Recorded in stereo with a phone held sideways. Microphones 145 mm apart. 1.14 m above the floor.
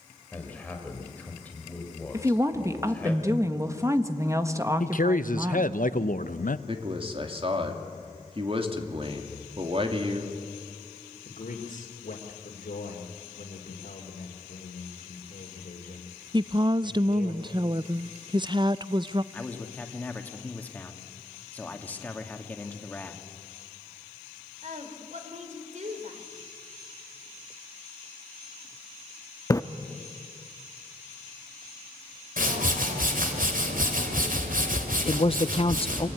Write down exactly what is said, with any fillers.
As it happened, Trumpeton Wood was... If you want to be up and doing, we'll find something else to occupy. He carries his mind. head like a lord of men. Nicholas, I saw it. He was to blame. But why do you... The Greeks wept for joy when they beheld the next dream. He paused a moment, however. His hat was dropped. I was with Captain Everts when he was found, so I discovered how to get into the raft. Oh, what made you do that? It was the Count's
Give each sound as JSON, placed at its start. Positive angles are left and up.
{"t": 0.3, "sound": "a man speaking", "side_deg": 10, "distance_m": 4.0}
{"t": 2.1, "sound": "a woman speaking", "side_deg": -20, "distance_m": 1.4}
{"t": 4.8, "sound": "a man speaking", "side_deg": 70, "distance_m": 0.9}
{"t": 6.7, "sound": "a man speaking", "side_deg": -40, "distance_m": 2.5}
{"t": 11.2, "sound": "a man speaking", "side_deg": 80, "distance_m": 3.0}
{"t": 16.3, "sound": "a woman speaking", "side_deg": -30, "distance_m": 0.5}
{"t": 19.3, "sound": "a man speaking", "side_deg": 10, "distance_m": 1.9}
{"t": 24.6, "sound": "a woman speaking", "side_deg": -55, "distance_m": 4.0}
{"t": 29.5, "sound": "a splash", "side_deg": 20, "distance_m": 0.7}
{"t": 32.4, "sound": "a whoosh", "side_deg": -70, "distance_m": 3.0}
{"t": 35.1, "sound": "a man speaking", "side_deg": 40, "distance_m": 0.5}